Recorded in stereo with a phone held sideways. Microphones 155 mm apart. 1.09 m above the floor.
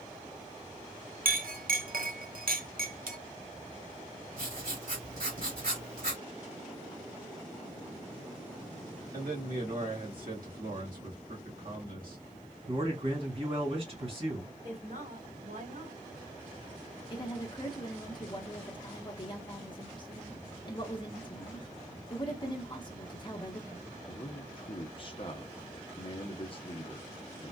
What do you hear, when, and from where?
1.2 s a clink: 85° right, 0.6 m
4.4 s writing: 75° right (ahead or behind), 2 m
9.1 s a man speaking: 85° right, 1.7 m
12.7 s a man speaking: 45° right (ahead or behind), 1.6 m
14.6 s a woman speaking: 80° right, 2.5 m
17.1 s a woman speaking: 35° left (ahead or behind), 0.8 m
24.1 s a man speaking: 35° left (ahead or behind), 0.6 m